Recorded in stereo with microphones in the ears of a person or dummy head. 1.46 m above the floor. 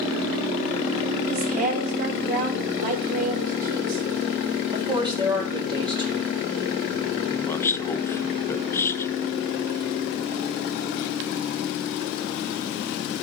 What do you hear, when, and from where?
1.3 s a woman speaking: 45° right (ahead or behind), 2 m
4.7 s a woman speaking: 25° right (ahead or behind), 1.9 m
7.2 s a man speaking: 15° left (ahead or behind), 0.6 m